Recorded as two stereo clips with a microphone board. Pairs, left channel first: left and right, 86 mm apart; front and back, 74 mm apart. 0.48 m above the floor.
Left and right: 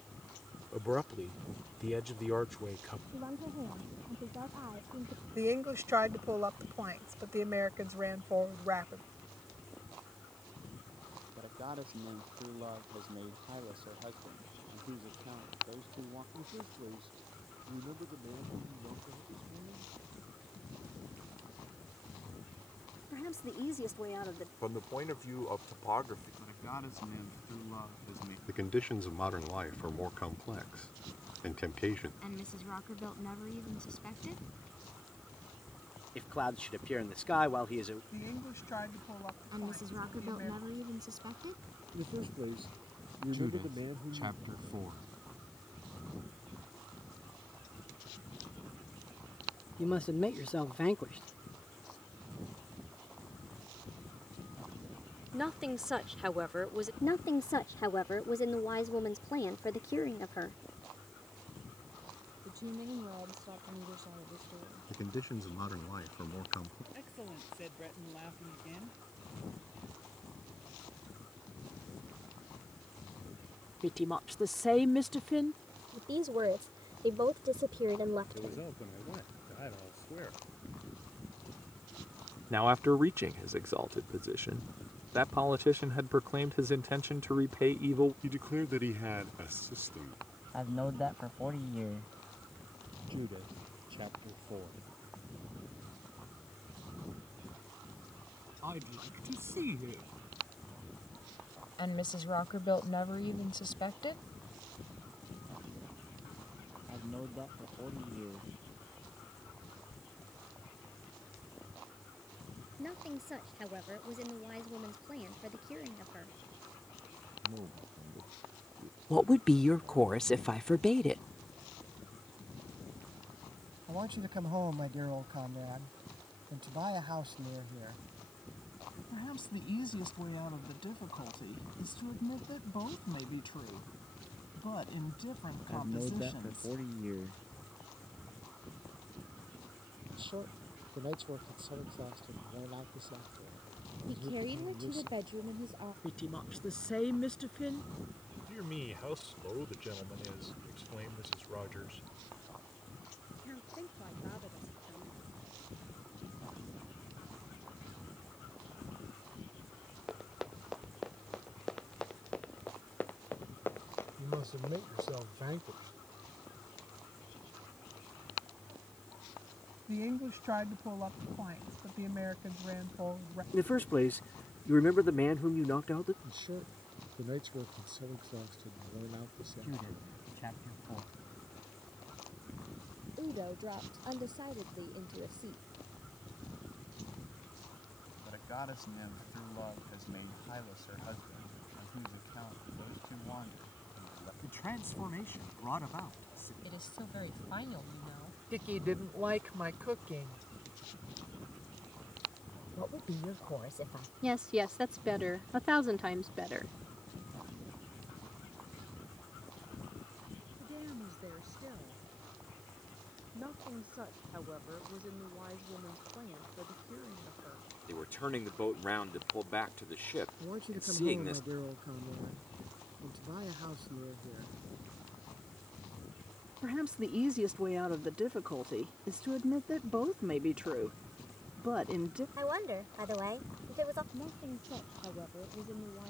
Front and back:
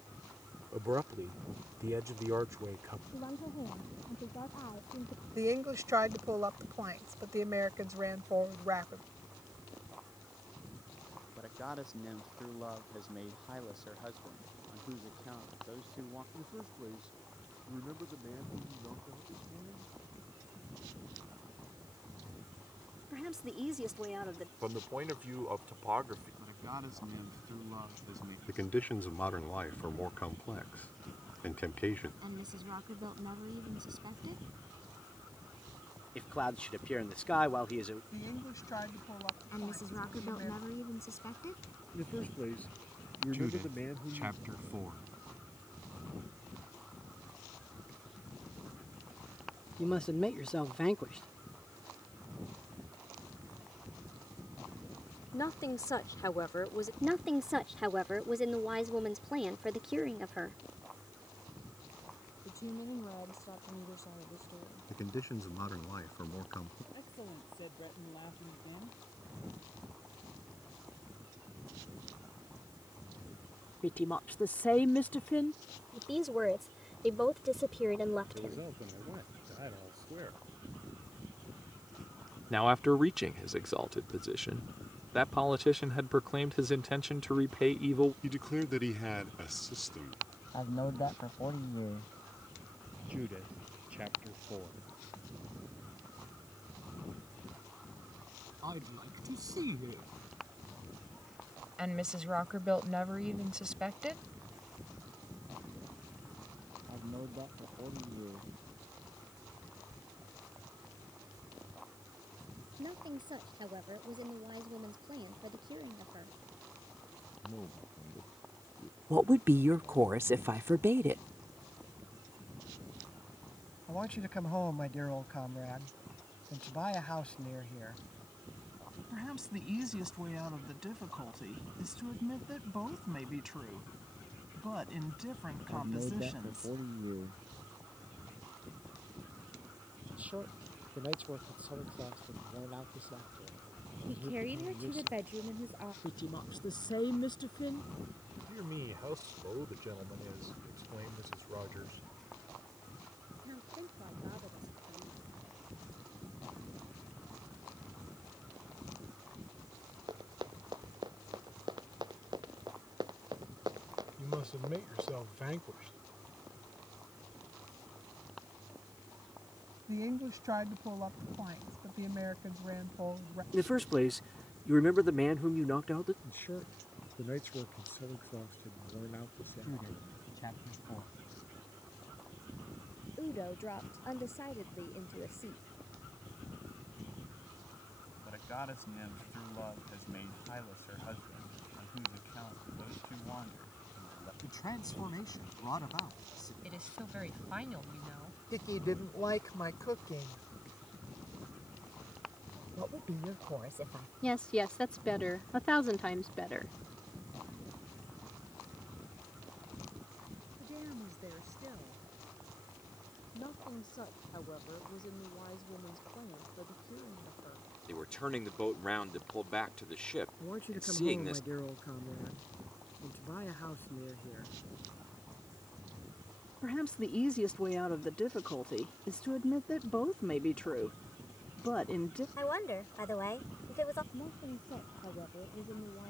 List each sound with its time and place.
0.7 s a man speaking: straight behind
3.1 s a woman speaking: 30° right
5.3 s a woman speaking: 140° right
11.4 s a man speaking: 95° right
16.3 s a man speaking: 100° right
23.1 s a woman speaking: 105° left
24.6 s a man speaking: 125° left
26.4 s a man speaking: 145° left
28.5 s a man speaking: 30° left
32.2 s a woman speaking: 170° left
36.1 s a man speaking: 35° left
38.1 s a woman speaking: 35° left
39.5 s a woman speaking: 50° right
41.9 s a man speaking: 70° right
43.3 s a man speaking: 115° right
49.8 s a man speaking: 50° left
55.3 s a woman speaking: 5° right
57.0 s a woman speaking: 100° left
62.5 s a woman speaking: 45° right
64.9 s a man speaking: 45° left
66.9 s a man speaking: 5° left
73.8 s a woman speaking: 5° left
75.9 s a woman speaking: 95° right
78.3 s a man speaking: 145° left
82.5 s a man speaking: 100° right
88.2 s a man speaking: 85° right
90.5 s a man speaking: 5° right
93.1 s a man speaking: 110° right
98.6 s a man speaking: 150° right
101.8 s a woman speaking: 100° left
106.9 s a man speaking: 170° right
112.8 s a woman speaking: 175° right
117.4 s a man speaking: 70° right
119.1 s a woman speaking: 170° left
123.9 s a man speaking: 75° right
129.1 s a woman speaking: 100° left
135.7 s a man speaking: 175° right
140.1 s a man speaking: 110° right
144.1 s a woman speaking: 115° right
146.0 s a woman speaking: 10° left
148.5 s a man speaking: straight behind
153.4 s a woman speaking: 155° left
160.1 s running footsteps: 170° right; by 165.2 s 145° left
164.2 s a man speaking: 105° right
169.9 s a woman speaking: 145° right
173.5 s a man speaking: 85° left
176.2 s a man speaking: 60° right
179.6 s a man speaking: 30° left
183.2 s a woman speaking: 55° right
188.2 s a man speaking: 50° left
194.4 s a man speaking: 25° left
196.6 s a woman speaking: 105° left
198.5 s a woman speaking: 20° right
202.8 s a woman speaking: 130° left
204.2 s a woman speaking: 35° right
210.6 s a woman speaking: 135° right
213.3 s a woman speaking: 15° right
217.9 s a man speaking: 60° left
220.4 s a man speaking: 60° right
226.6 s a woman speaking: 40° right
232.4 s a woman speaking: 45° right
234.1 s a woman speaking: 5° left